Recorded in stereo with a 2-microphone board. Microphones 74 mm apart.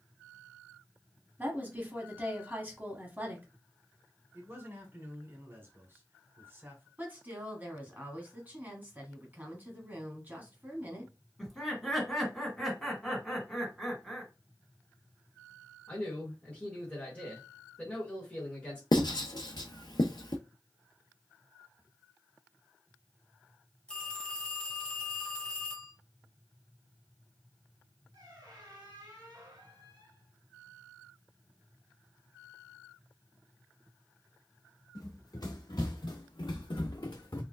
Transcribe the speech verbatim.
That was before the day of high school athletic. It was an afternoon in Lesbos, with Sapphire. But still, there was always the chance that he would come into the room just for a minute. I knew, and he knew that I did, that no ill feeling against...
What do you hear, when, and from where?
1.4 s a woman speaking: 25° right (ahead or behind), 1.0 m
4.3 s a man speaking: 30° right (ahead or behind), 1.2 m
7.0 s a woman speaking: 25° right (ahead or behind), 1.6 m
11.4 s laughter: 5° left (ahead or behind), 2.0 m
15.9 s a man speaking: 20° left (ahead or behind), 1.5 m
18.9 s writing: 80° left, 0.6 m
23.9 s a phone ringing: 10° left (ahead or behind), 1.5 m
28.1 s a squeak: 65° right (ahead or behind), 1.6 m
35.0 s running footsteps: 50° left (ahead or behind), 1.6 m; by 37.4 s 55° left (ahead or behind), 0.9 m